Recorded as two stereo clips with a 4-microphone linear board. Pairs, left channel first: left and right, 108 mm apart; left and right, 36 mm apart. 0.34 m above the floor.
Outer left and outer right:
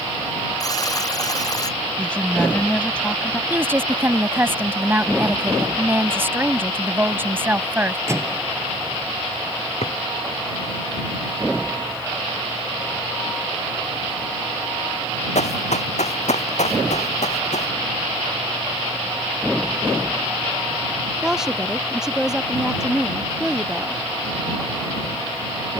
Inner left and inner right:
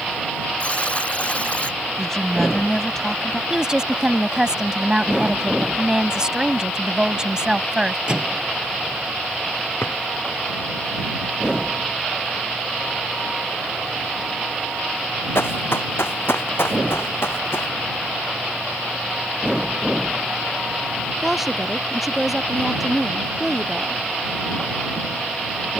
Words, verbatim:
Did your mother never talk about... He was just becoming accustomed to the mountain etiquette that commands a stranger to divulge himself first. Belle should get it, and she goes up in the afternoon. Will you, Belle?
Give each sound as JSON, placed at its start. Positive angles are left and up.
{"t": 0.6, "sound": "a buzzer", "side_deg": 35}
{"t": 2.0, "sound": "a woman speaking", "side_deg": 10}
{"t": 3.5, "sound": "a woman speaking", "side_deg": -20}
{"t": 8.1, "sound": "a microwave", "side_deg": -25}
{"t": 9.8, "sound": "a drawer", "side_deg": 70}
{"t": 15.3, "sound": "running footsteps", "side_deg": 80}
{"t": 21.2, "sound": "a woman speaking", "side_deg": -5}